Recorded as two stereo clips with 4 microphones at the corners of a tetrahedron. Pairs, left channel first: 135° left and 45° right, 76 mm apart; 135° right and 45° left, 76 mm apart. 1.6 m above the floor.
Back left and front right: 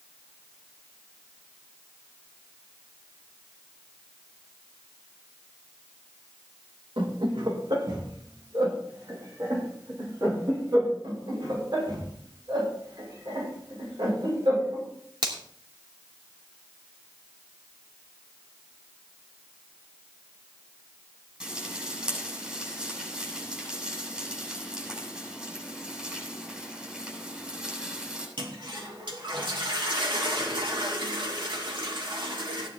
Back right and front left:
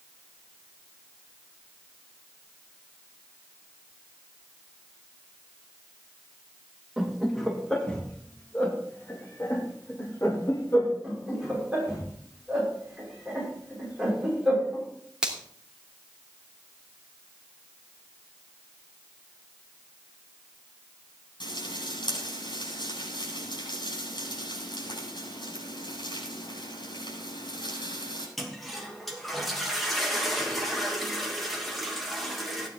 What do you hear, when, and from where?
7.0 s laughter: 40° right, 2.0 m; by 10.9 s 85° right, 3.5 m
11.0 s laughter: 40° right, 6.5 m
15.2 s a finger snap: 35° right, 2.5 m
21.4 s frying: 120° right, 7 m
28.4 s a toilet flushing: 45° right, 2.5 m